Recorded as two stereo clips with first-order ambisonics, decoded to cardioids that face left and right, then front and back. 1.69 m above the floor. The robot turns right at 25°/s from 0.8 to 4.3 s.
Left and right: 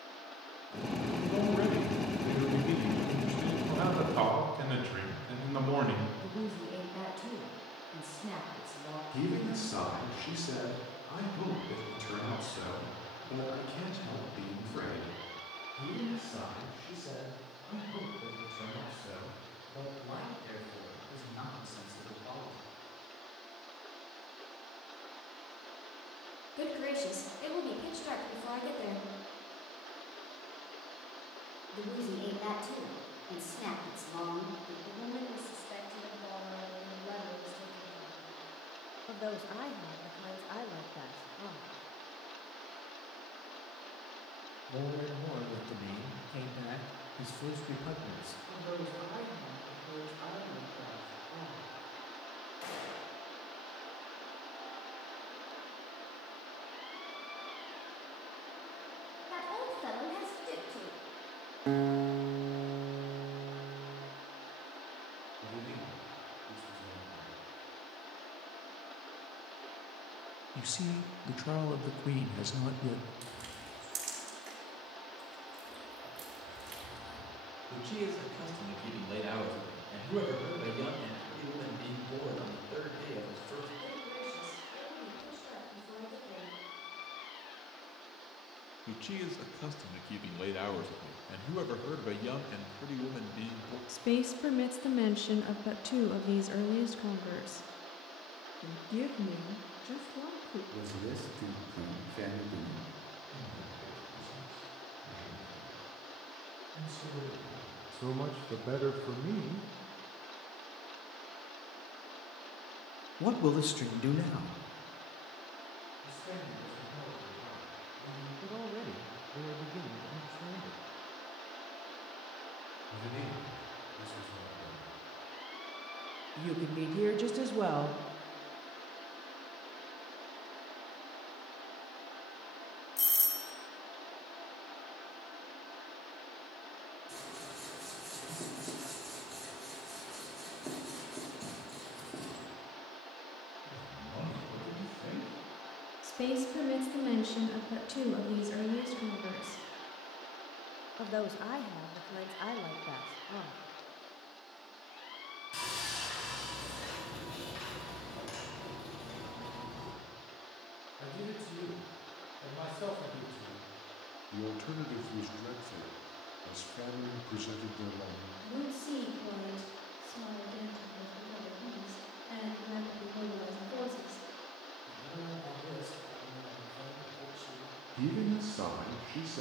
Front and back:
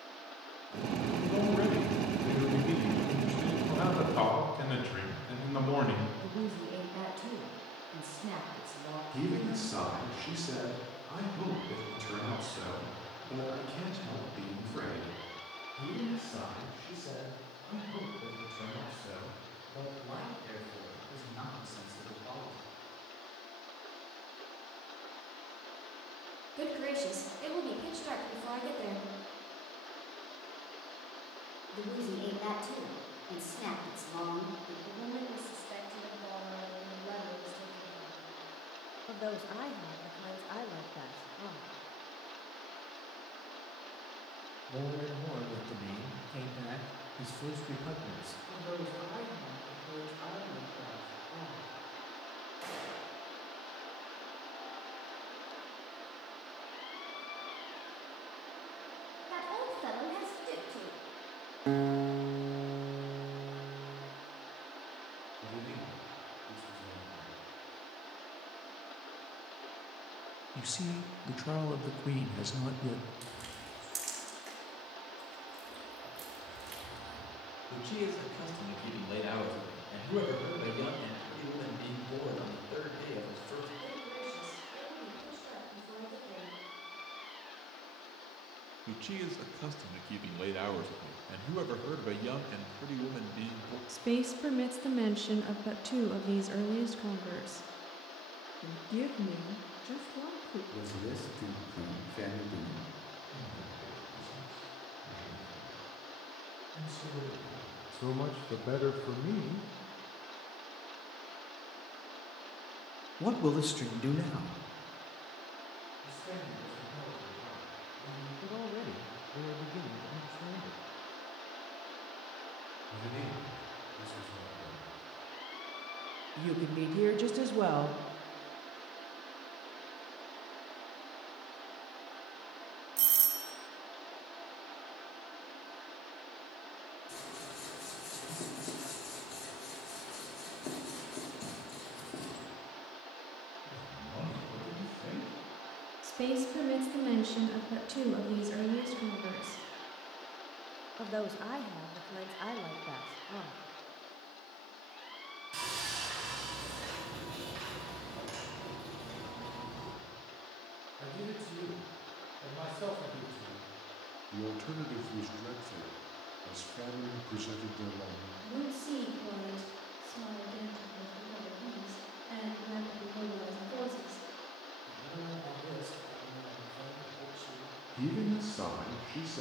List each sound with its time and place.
1.2 s a man speaking: 35° left, 1.3 m; by 3.6 s 95° left, 1.3 m
3.7 s a man speaking: 70° right, 2 m; by 6.1 s 55° right, 2 m
6.2 s a woman speaking: straight behind, 3 m
9.1 s a man speaking: 90° left, 3 m
15.8 s a man speaking: 20° left, 3 m
20.0 s a man speaking: 70° left, 4.5 m
26.6 s a woman speaking: 120° left, 2.0 m
31.7 s a woman speaking: 40° left, 2 m
34.8 s a woman speaking: 140° left, 1.9 m
39.1 s a woman speaking: 40° left, 0.9 m
44.7 s a man speaking: 90° left, 1.2 m
48.5 s a woman speaking: 90° right, 3 m
52.6 s a gunshot: 110° left, 1.1 m
59.3 s a woman speaking: 155° left, 1.2 m
61.7 s a guitar: 135° right, 0.6 m
65.4 s a man speaking: 135° right, 2.5 m
70.5 s a woman speaking: 70° left, 0.7 m
73.2 s crushing: 115° right, 3.5 m
77.7 s a man speaking: 15° right, 2.5 m
83.8 s a woman speaking: 135° left, 3 m
88.9 s a man speaking: 140° left, 0.8 m
93.9 s a woman speaking: 105° left, 0.6 m
98.6 s a woman speaking: 40° left, 0.6 m
100.7 s a man speaking: 55° right, 1.4 m
103.3 s a man speaking: 75° right, 3.5 m
107.9 s a man speaking: 25° right, 0.6 m
113.2 s a man speaking: 75° left, 0.8 m
116.0 s a man speaking: 65° left, 4.5 m
118.4 s a man speaking: 10° right, 0.5 m
122.9 s a man speaking: 45° left, 3 m
126.4 s a woman speaking: 160° right, 0.9 m
133.0 s a doorbell: 155° left, 1.5 m
137.1 s scissors: 5° right, 1.7 m
143.7 s a man speaking: 50° left, 4.5 m
146.0 s a woman speaking: 140° left, 1.3 m
151.0 s a woman speaking: 90° left, 0.7 m
155.5 s sawing: 130° left, 3.5 m
161.0 s a man speaking: 105° left, 4 m
164.3 s a man speaking: 115° left, 1.1 m
168.4 s a woman speaking: 120° left, 3.5 m
174.9 s a man speaking: 170° left, 3.5 m
177.9 s a man speaking: 85° right, 1.0 m